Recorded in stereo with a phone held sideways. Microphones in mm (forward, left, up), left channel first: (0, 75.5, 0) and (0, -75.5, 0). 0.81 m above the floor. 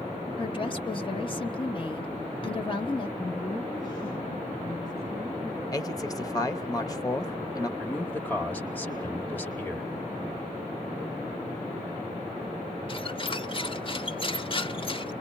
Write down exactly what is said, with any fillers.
Her dress was very simply made, and around the neck. eighteen sixty-five, March fourth, enough to remove the cars and the symptom will disappear.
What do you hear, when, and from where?
0.4 s a woman speaking: 35° left (ahead or behind), 0.9 m
3.2 s a woman speaking: 30° left (ahead or behind), 9.5 m
5.7 s a man speaking: 25° left (ahead or behind), 0.9 m
7.8 s a man speaking: 10° left (ahead or behind), 1.3 m
12.9 s a squeak: 35° left (ahead or behind), 0.8 m